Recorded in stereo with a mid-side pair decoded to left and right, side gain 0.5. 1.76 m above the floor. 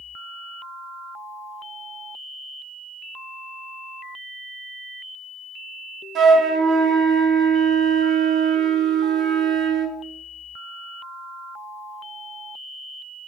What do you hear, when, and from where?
6.2 s a flute: 60° right, 0.5 m